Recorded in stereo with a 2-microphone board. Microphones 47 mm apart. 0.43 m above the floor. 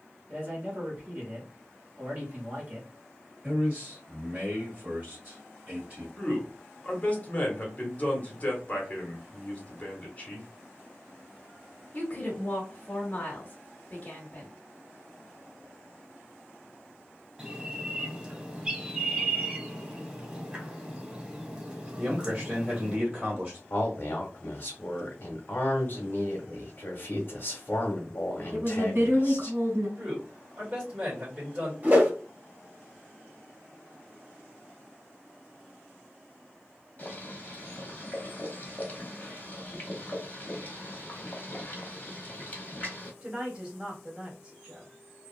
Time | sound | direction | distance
0.3 | a man speaking | 40° right (ahead or behind) | 1.7 m
3.4 | a man speaking | 25° right (ahead or behind) | 1.3 m
6.2 | a man speaking | 30° left (ahead or behind) | 1.1 m
11.9 | a woman speaking | 30° left (ahead or behind) | 1.0 m
17.4 | a bird | 20° right (ahead or behind) | 1.1 m
22.0 | a man speaking | 25° right (ahead or behind) | 1.2 m
23.7 | a man speaking | 45° left (ahead or behind) | 1.0 m
28.5 | a woman speaking | 50° right (ahead or behind) | 2 m
30.0 | a man speaking | 15° right (ahead or behind) | 1.7 m
31.8 | a whoosh | 35° right (ahead or behind) | 1.2 m
37.0 | boiling | 35° left (ahead or behind) | 1.0 m
43.2 | a woman speaking | 20° right (ahead or behind) | 1.5 m